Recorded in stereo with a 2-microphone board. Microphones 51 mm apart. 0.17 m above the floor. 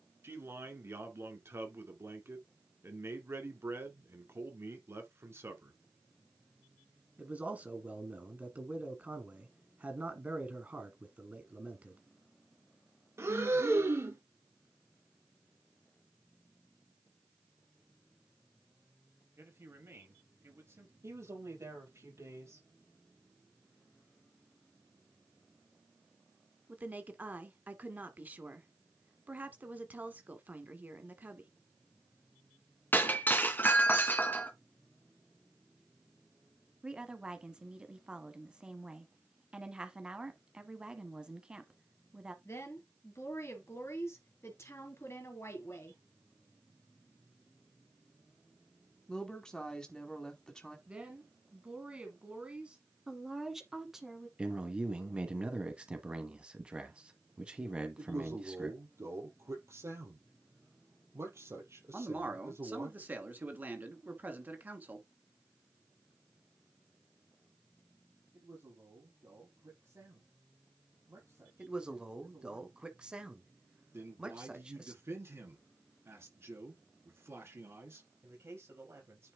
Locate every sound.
0.2 s a man speaking: 55° right (ahead or behind), 2.0 m
7.2 s a man speaking: 30° right (ahead or behind), 1.7 m
13.2 s breathing: 55° right (ahead or behind), 1.5 m
19.4 s a man speaking: 55° right (ahead or behind), 4 m
21.0 s a woman speaking: 75° right (ahead or behind), 5 m
26.7 s a woman speaking: 35° right (ahead or behind), 1.4 m
32.9 s breaking glass: 40° left (ahead or behind), 1.3 m
36.8 s a woman speaking: 15° right (ahead or behind), 1.0 m
42.5 s a woman speaking: 65° left (ahead or behind), 2.5 m
49.1 s a woman speaking: 15° left (ahead or behind), 1.4 m
50.9 s a woman speaking: 25° right (ahead or behind), 1.9 m
53.1 s a woman speaking: 5° right (ahead or behind), 1.4 m
54.4 s a man speaking: 20° right (ahead or behind), 1.0 m
58.0 s a man speaking: 65° right (ahead or behind), 4.5 m
61.9 s a man speaking: 35° right (ahead or behind), 2.5 m
68.3 s a man speaking: 65° right (ahead or behind), 4.5 m
71.6 s a man speaking: 15° right (ahead or behind), 1.4 m
73.9 s a man speaking: 55° right (ahead or behind), 2.5 m
78.2 s a man speaking: 65° right (ahead or behind), 4.5 m